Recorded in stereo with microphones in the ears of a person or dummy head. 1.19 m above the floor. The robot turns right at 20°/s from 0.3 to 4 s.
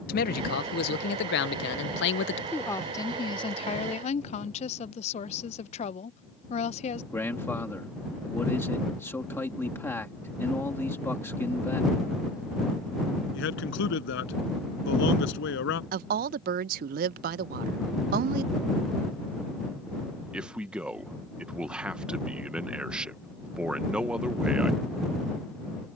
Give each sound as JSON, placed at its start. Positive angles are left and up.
{"t": 0.1, "sound": "a man speaking", "azimuth_deg": 65}
{"t": 2.5, "sound": "a woman speaking", "side_deg": 10}
{"t": 7.1, "sound": "a man speaking", "side_deg": 10}
{"t": 13.3, "sound": "a man speaking", "side_deg": 60}
{"t": 15.9, "sound": "a woman speaking", "side_deg": -50}
{"t": 20.3, "sound": "a man speaking", "side_deg": -10}